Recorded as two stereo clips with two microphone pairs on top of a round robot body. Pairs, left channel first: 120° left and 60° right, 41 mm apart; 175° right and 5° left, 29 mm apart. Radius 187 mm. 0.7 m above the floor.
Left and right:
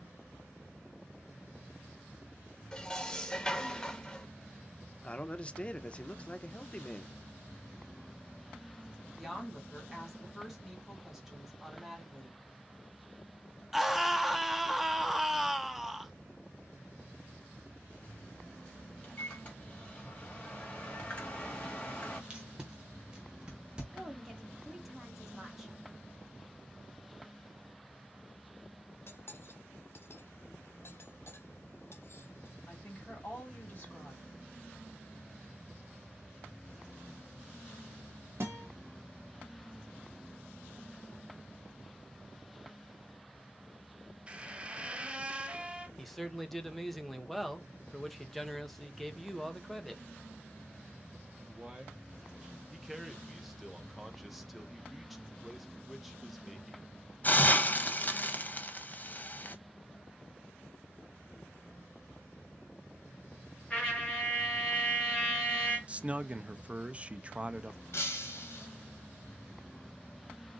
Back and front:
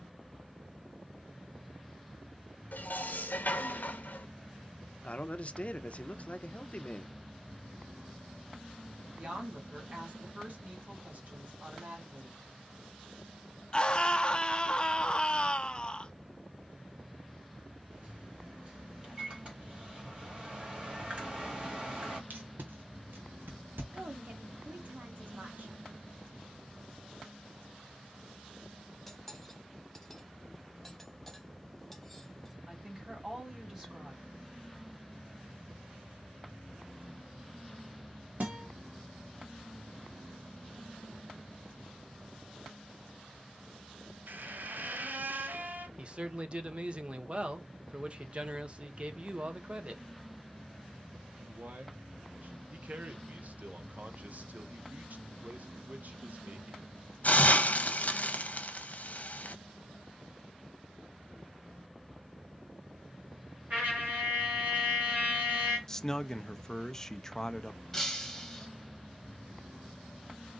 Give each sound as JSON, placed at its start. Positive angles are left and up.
{"t": 2.7, "sound": "dishes clattering", "azimuth_deg": -165, "distance_m": 0.8}
{"t": 5.0, "sound": "a man speaking", "azimuth_deg": 170, "distance_m": 0.8}
{"t": 9.2, "sound": "a woman speaking", "azimuth_deg": 25, "distance_m": 2.0}
{"t": 13.7, "sound": "a scream", "azimuth_deg": -135, "distance_m": 0.8}
{"t": 17.9, "sound": "a microwave", "azimuth_deg": 60, "distance_m": 2.0}
{"t": 22.3, "sound": "tape being pulled", "azimuth_deg": 10, "distance_m": 1.0}
{"t": 23.9, "sound": "a woman speaking", "azimuth_deg": 25, "distance_m": 2.0}
{"t": 29.1, "sound": "cutlery clinking", "azimuth_deg": 100, "distance_m": 0.9}
{"t": 32.7, "sound": "a woman speaking", "azimuth_deg": 70, "distance_m": 2.5}
{"t": 38.4, "sound": "a guitar", "azimuth_deg": -35, "distance_m": 0.9}
{"t": 44.3, "sound": "a squeak", "azimuth_deg": 5, "distance_m": 0.7}
{"t": 46.0, "sound": "a man speaking", "azimuth_deg": 35, "distance_m": 1.0}
{"t": 51.4, "sound": "a man speaking", "azimuth_deg": 10, "distance_m": 1.0}
{"t": 52.7, "sound": "a man speaking", "azimuth_deg": 30, "distance_m": 1.0}
{"t": 57.2, "sound": "a hiss", "azimuth_deg": 160, "distance_m": 1.0}
{"t": 63.7, "sound": "a trumpet", "azimuth_deg": 50, "distance_m": 0.6}
{"t": 65.9, "sound": "a man speaking", "azimuth_deg": -100, "distance_m": 0.7}
{"t": 67.9, "sound": "breaking glass", "azimuth_deg": 105, "distance_m": 1.3}